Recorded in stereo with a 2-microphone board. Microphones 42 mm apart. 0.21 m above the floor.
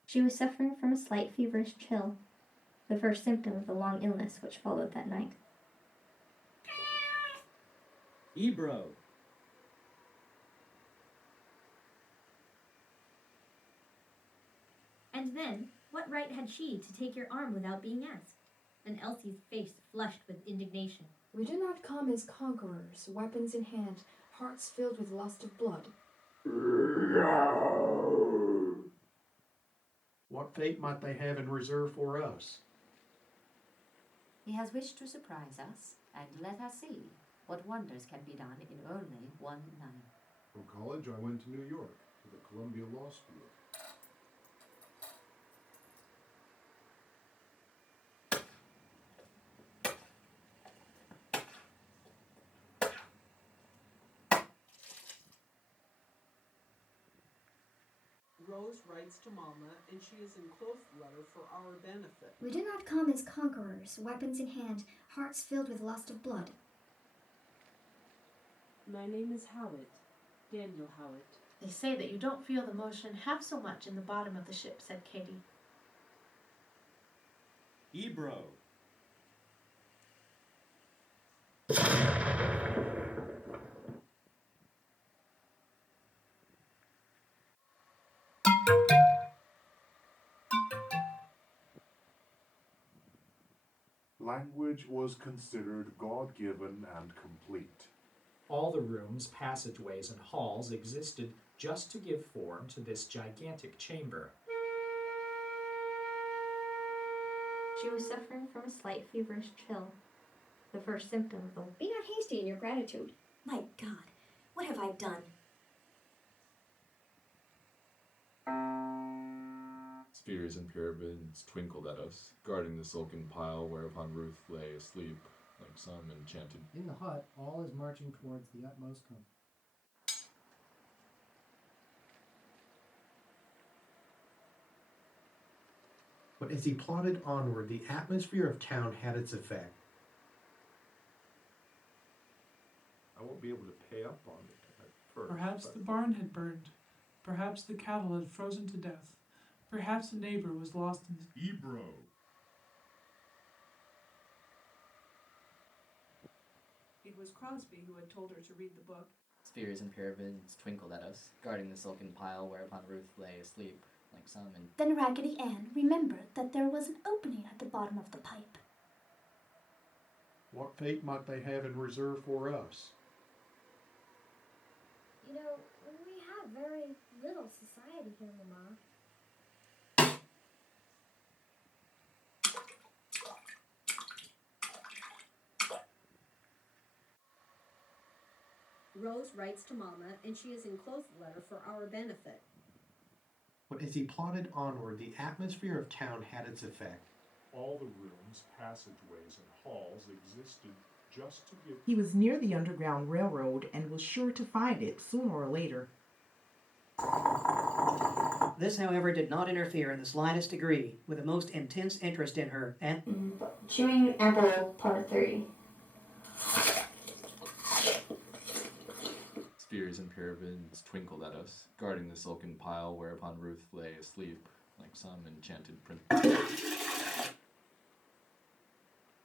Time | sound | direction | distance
0.1 | a woman speaking | 20° left (ahead or behind) | 1.2 m
6.6 | a cat meowing | 50° left (ahead or behind) | 1.9 m
8.3 | a man speaking | 55° left (ahead or behind) | 2.5 m
15.1 | a woman speaking | 45° left (ahead or behind) | 2.5 m
21.3 | a woman speaking | 50° left (ahead or behind) | 3.5 m
26.4 | a scream | 60° left (ahead or behind) | 3.5 m
30.3 | a man speaking | 30° left (ahead or behind) | 1.5 m
34.5 | a woman speaking | 10° left (ahead or behind) | 1.2 m
40.5 | a man speaking | 25° right (ahead or behind) | 1.8 m
43.7 | a dropped coin | 45° left (ahead or behind) | 3 m
48.3 | hammering | 25° left (ahead or behind) | 1.3 m
54.7 | crumpling | 45° left (ahead or behind) | 4.5 m
58.4 | a woman speaking | 55° left (ahead or behind) | 4.5 m
62.4 | a woman speaking | 5° left (ahead or behind) | 1.9 m
68.9 | a woman speaking | 40° left (ahead or behind) | 4 m
71.6 | a woman speaking | 15° left (ahead or behind) | 1.7 m
77.9 | a man speaking | 5° right (ahead or behind) | 1.0 m
81.7 | an explosion | 30° right (ahead or behind) | 0.6 m
88.4 | an alarm | 20° left (ahead or behind) | 1.8 m
90.5 | an alarm | 25° left (ahead or behind) | 1.9 m
94.2 | a man speaking | 45° left (ahead or behind) | 4 m
98.5 | a man speaking | 5° right (ahead or behind) | 2 m
104.5 | a flute | 20° left (ahead or behind) | 2 m
107.8 | a woman speaking | 25° left (ahead or behind) | 1.6 m
111.8 | a woman speaking | 50° left (ahead or behind) | 4 m
113.5 | a woman speaking | 5° right (ahead or behind) | 2 m
118.5 | a piano | 5° left (ahead or behind) | 1.7 m
120.1 | a man speaking | 30° left (ahead or behind) | 3 m
126.7 | a man speaking | 15° left (ahead or behind) | 1.9 m
130.1 | cutlery clinking | 15° left (ahead or behind) | 1.0 m
136.4 | a man speaking | 55° left (ahead or behind) | 2 m
143.2 | a man speaking | 40° left (ahead or behind) | 1.5 m
145.3 | a woman speaking | 5° left (ahead or behind) | 2 m
151.3 | a man speaking | centre (ahead or behind) | 2 m
157.0 | a woman speaking | 50° left (ahead or behind) | 2.5 m
159.4 | a man speaking | 20° left (ahead or behind) | 1.0 m
164.8 | a woman speaking | 10° right (ahead or behind) | 1.1 m
170.5 | a man speaking | 20° right (ahead or behind) | 1.3 m
175.2 | a woman speaking | 30° left (ahead or behind) | 1.6 m
180.0 | a snare drum | 30° left (ahead or behind) | 0.9 m
182.4 | a splash | 15° left (ahead or behind) | 0.9 m
188.9 | a woman speaking | 55° left (ahead or behind) | 3.5 m
193.7 | a man speaking | 25° right (ahead or behind) | 1.1 m
197.5 | a man speaking | 25° right (ahead or behind) | 1.8 m
201.9 | a woman speaking | 40° right (ahead or behind) | 1.4 m
207.0 | boiling | 25° left (ahead or behind) | 1.7 m
208.6 | a man speaking | 20° right (ahead or behind) | 1.2 m
213.1 | chewing | 50° left (ahead or behind) | 1.1 m
219.6 | a man speaking | 25° left (ahead or behind) | 1.0 m
226.1 | a toilet flushing | centre (ahead or behind) | 1.5 m